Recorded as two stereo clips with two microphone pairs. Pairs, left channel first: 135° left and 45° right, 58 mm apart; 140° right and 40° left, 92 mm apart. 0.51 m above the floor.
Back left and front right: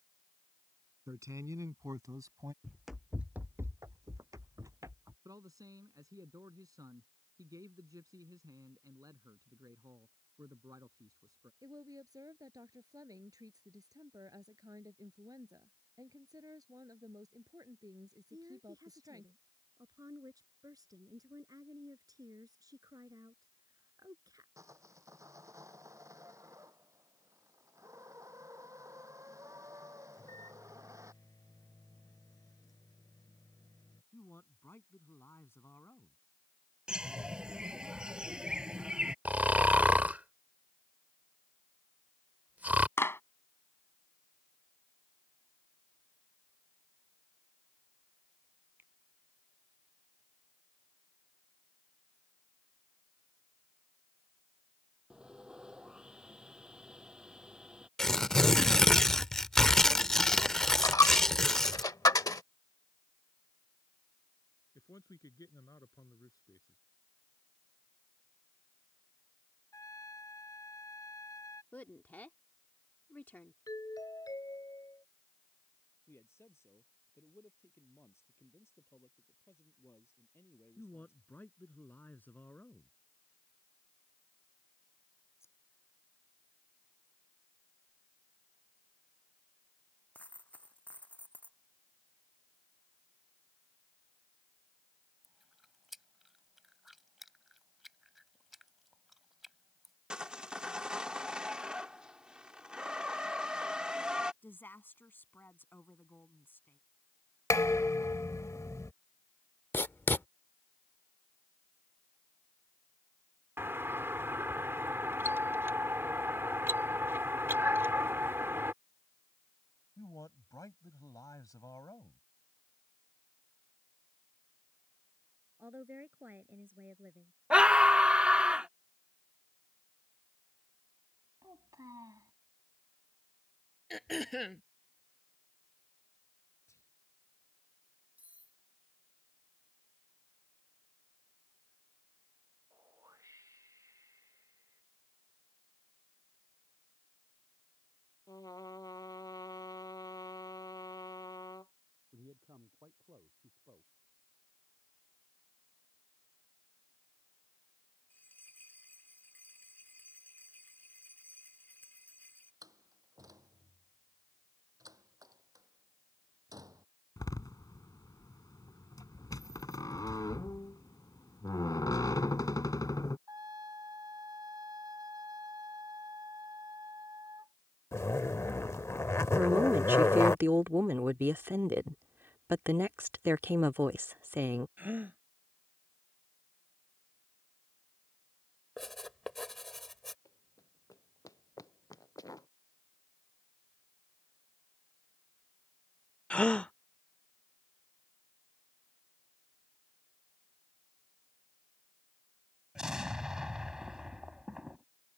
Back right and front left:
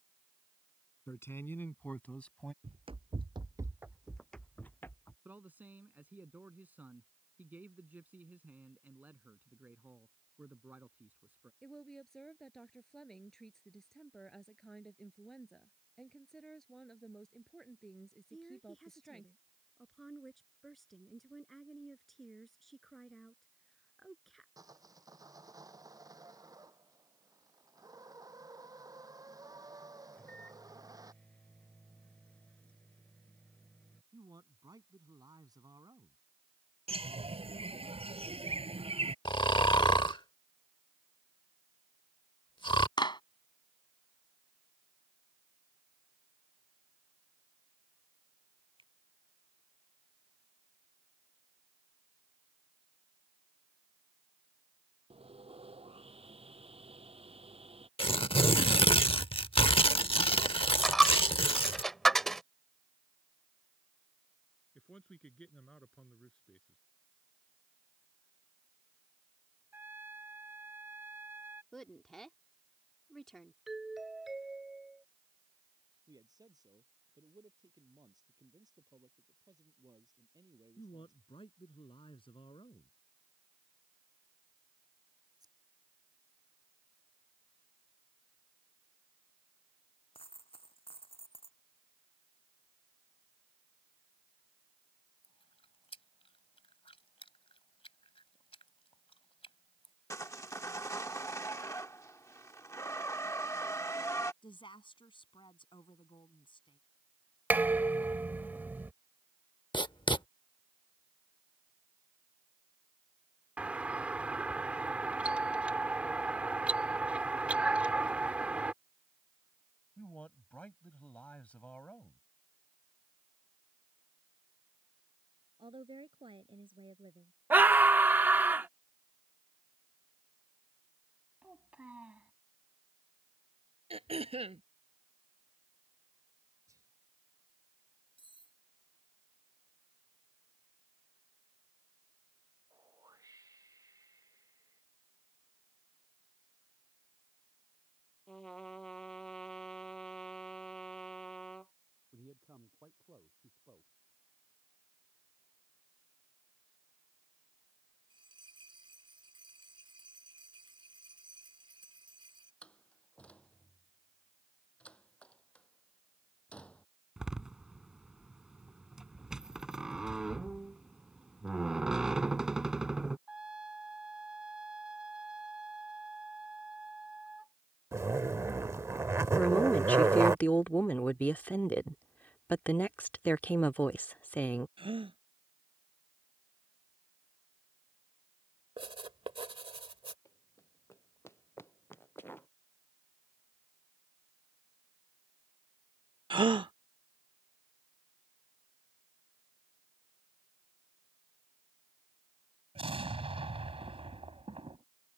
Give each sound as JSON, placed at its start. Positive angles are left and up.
{"t": 1.1, "sound": "a man speaking", "azimuth_deg": -80}
{"t": 2.6, "sound": "running footsteps", "azimuth_deg": 45}
{"t": 5.2, "sound": "a man speaking", "azimuth_deg": -35}
{"t": 11.6, "sound": "a woman speaking", "azimuth_deg": -55}
{"t": 18.3, "sound": "a woman speaking", "azimuth_deg": -55}
{"t": 24.6, "sound": "sawing", "azimuth_deg": -15}
{"t": 30.1, "sound": "a microwave", "azimuth_deg": 140}
{"t": 34.1, "sound": "a man speaking", "azimuth_deg": 85}
{"t": 36.9, "sound": "a bird", "azimuth_deg": 30}
{"t": 39.2, "sound": "snoring", "azimuth_deg": -110}
{"t": 43.0, "sound": "a clap", "azimuth_deg": 180}
{"t": 48.8, "sound": "a finger snap", "azimuth_deg": 5}
{"t": 55.1, "sound": "sawing", "azimuth_deg": 30}
{"t": 58.0, "sound": "tearing paper", "azimuth_deg": -150}
{"t": 60.8, "sound": "a dropped coin", "azimuth_deg": 130}
{"t": 64.8, "sound": "a man speaking", "azimuth_deg": 135}
{"t": 69.7, "sound": "a trumpet", "azimuth_deg": 105}
{"t": 71.7, "sound": "a woman speaking", "azimuth_deg": 135}
{"t": 73.7, "sound": "a doorbell", "azimuth_deg": 125}
{"t": 76.1, "sound": "a man speaking", "azimuth_deg": 85}
{"t": 80.8, "sound": "a man speaking", "azimuth_deg": -165}
{"t": 85.4, "sound": "scissors", "azimuth_deg": 90}
{"t": 90.2, "sound": "a dropped coin", "azimuth_deg": -160}
{"t": 95.2, "sound": "chewing", "azimuth_deg": -135}
{"t": 100.1, "sound": "sawing", "azimuth_deg": -110}
{"t": 104.4, "sound": "a woman speaking", "azimuth_deg": -170}
{"t": 107.5, "sound": "dishes clattering", "azimuth_deg": 110}
{"t": 109.7, "sound": "writing", "azimuth_deg": -175}
{"t": 113.6, "sound": "a doorbell", "azimuth_deg": -30}
{"t": 120.0, "sound": "a man speaking", "azimuth_deg": 145}
{"t": 125.6, "sound": "a woman speaking", "azimuth_deg": 10}
{"t": 127.5, "sound": "a scream", "azimuth_deg": 5}
{"t": 131.4, "sound": "a child speaking", "azimuth_deg": -40}
{"t": 133.9, "sound": "throat clearing", "azimuth_deg": 45}
{"t": 136.7, "sound": "whispering", "azimuth_deg": 95}
{"t": 138.2, "sound": "cutlery clinking", "azimuth_deg": -115}
{"t": 142.7, "sound": "a whoosh", "azimuth_deg": -15}
{"t": 148.3, "sound": "a trumpet", "azimuth_deg": 135}
{"t": 152.1, "sound": "a man speaking", "azimuth_deg": -35}
{"t": 158.1, "sound": "a bell", "azimuth_deg": 75}
{"t": 162.6, "sound": "a door slam", "azimuth_deg": -65}
{"t": 167.2, "sound": "a door slam", "azimuth_deg": 120}
{"t": 173.3, "sound": "a trumpet", "azimuth_deg": -45}
{"t": 177.9, "sound": "a zipper", "azimuth_deg": 95}
{"t": 179.3, "sound": "a woman speaking", "azimuth_deg": -75}
{"t": 184.8, "sound": "a gasp", "azimuth_deg": 15}
{"t": 188.8, "sound": "writing", "azimuth_deg": 50}
{"t": 190.2, "sound": "running footsteps", "azimuth_deg": 160}
{"t": 196.3, "sound": "a gasp", "azimuth_deg": 65}
{"t": 202.8, "sound": "an explosion", "azimuth_deg": 30}